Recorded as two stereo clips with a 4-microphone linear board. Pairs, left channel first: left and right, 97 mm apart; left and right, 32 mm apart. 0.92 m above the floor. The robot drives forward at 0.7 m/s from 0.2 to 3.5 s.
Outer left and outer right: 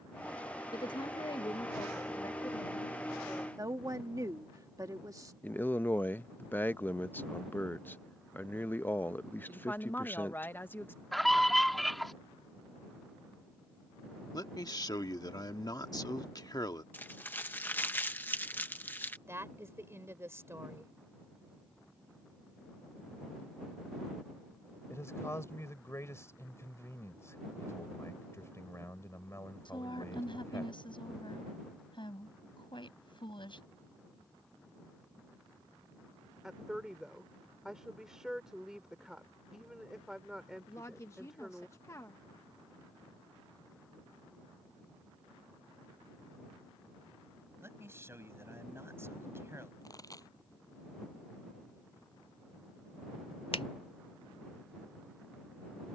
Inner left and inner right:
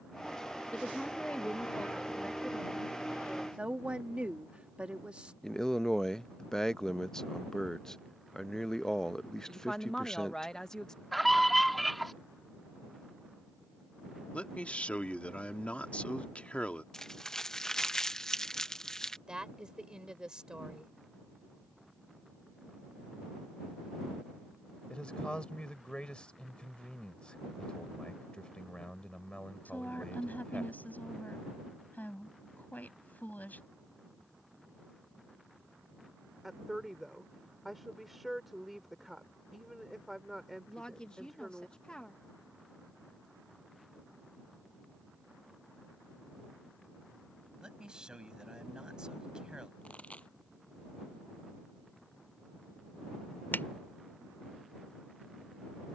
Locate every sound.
0.7 s a woman speaking: 50° left (ahead or behind); by 3.5 s 25° left (ahead or behind)
3.6 s a woman speaking: 35° right (ahead or behind)
5.4 s a man speaking: 20° left (ahead or behind)
9.5 s a woman speaking: 20° left (ahead or behind)
11.1 s a scream: centre (ahead or behind)
14.3 s a man speaking: 40° left (ahead or behind)
16.9 s crumpling: 20° left (ahead or behind)
19.3 s a woman speaking: 25° right (ahead or behind)
24.9 s a man speaking: 30° left (ahead or behind)
29.6 s a woman speaking: 55° left (ahead or behind)
36.4 s a woman speaking: 5° right (ahead or behind)
40.7 s a woman speaking: 30° left (ahead or behind)
47.6 s a man speaking: 25° right (ahead or behind)
49.8 s a pop: 40° left (ahead or behind)
53.5 s a finger snap: 85° left